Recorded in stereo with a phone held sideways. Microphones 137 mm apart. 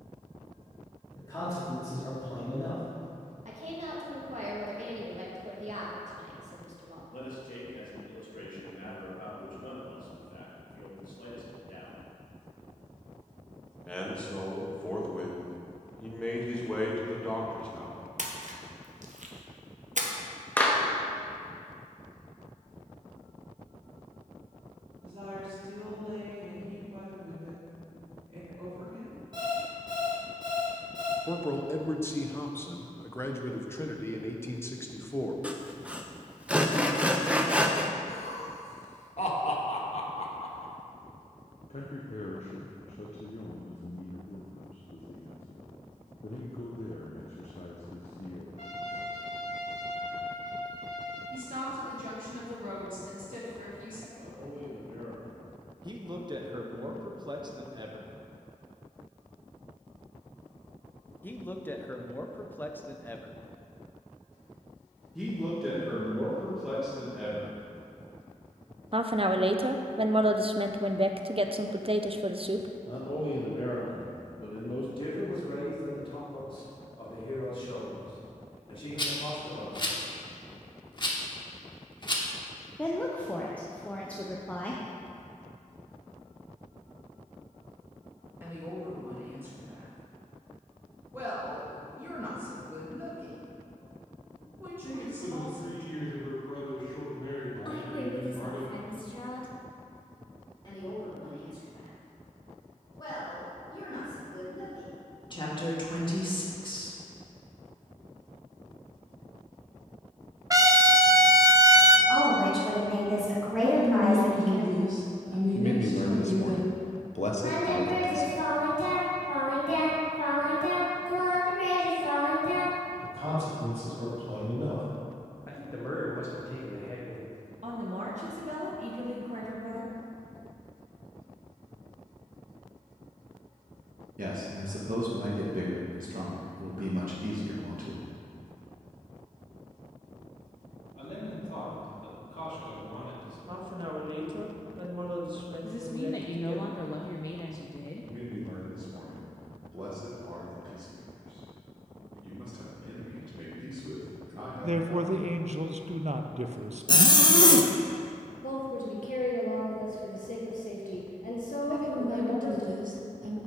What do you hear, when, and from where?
1.1 s a man speaking: 30° left (ahead or behind), 2 m
3.5 s a woman speaking: 55° right (ahead or behind), 1.8 m
7.1 s a man speaking: 80° left, 2.5 m
13.9 s a man speaking: 10° left (ahead or behind), 1.6 m
18.2 s a splash: 65° right (ahead or behind), 0.9 m
20.6 s a clap: 10° left (ahead or behind), 1.0 m
25.0 s a woman speaking: 55° right (ahead or behind), 3.5 m
29.3 s an alarm clock: 35° right (ahead or behind), 2 m
31.3 s a man speaking: 15° left (ahead or behind), 0.8 m
35.4 s sawing: 10° right (ahead or behind), 0.6 m
38.1 s laughter: 50° left (ahead or behind), 1.3 m
41.6 s a man speaking: 55° left (ahead or behind), 0.7 m
48.6 s a trumpet: 50° left (ahead or behind), 1.9 m
51.3 s a woman speaking: 80° right, 2.5 m
54.1 s a man speaking: 70° right (ahead or behind), 2.5 m
55.8 s a man speaking: 35° right (ahead or behind), 0.8 m
61.2 s a man speaking: 15° left (ahead or behind), 0.7 m
65.2 s a man speaking: centre (ahead or behind), 1.8 m
68.9 s a woman speaking: 45° right (ahead or behind), 0.5 m
72.9 s a man speaking: 40° left (ahead or behind), 1.1 m
75.0 s a man speaking: 40° left (ahead or behind), 2.5 m
79.0 s a rattle: 35° left (ahead or behind), 1.0 m
82.8 s a woman speaking: 10° left (ahead or behind), 0.7 m
88.4 s a woman speaking: 15° right (ahead or behind), 1.7 m
94.8 s a man speaking: 35° left (ahead or behind), 3 m
97.7 s a woman speaking: 35° left (ahead or behind), 1.6 m
100.6 s a woman speaking: 30° left (ahead or behind), 3 m
105.3 s a woman speaking: 35° left (ahead or behind), 1.8 m
110.5 s a trumpet: 25° right (ahead or behind), 0.6 m
112.1 s a woman speaking: centre (ahead or behind), 2.5 m
113.6 s a woman speaking: 65° right (ahead or behind), 1.7 m
115.5 s a man speaking: 55° left (ahead or behind), 0.7 m
117.4 s singing: 65° left (ahead or behind), 2.5 m
123.0 s a man speaking: 50° right (ahead or behind), 3 m
125.5 s a man speaking: 20° left (ahead or behind), 1.2 m
127.6 s a woman speaking: 60° right (ahead or behind), 1.2 m
134.2 s a man speaking: 90° right, 1.2 m
140.9 s a man speaking: 65° left (ahead or behind), 2.5 m
143.5 s a woman speaking: 35° right (ahead or behind), 1.3 m
145.6 s a woman speaking: 25° left (ahead or behind), 0.5 m
148.0 s a man speaking: 35° right (ahead or behind), 1.3 m
154.6 s a man speaking: 55° right (ahead or behind), 0.5 m
156.9 s a zipper: 30° left (ahead or behind), 0.5 m
158.4 s a woman speaking: 70° left (ahead or behind), 1.1 m
161.7 s a woman speaking: 80° right, 1.1 m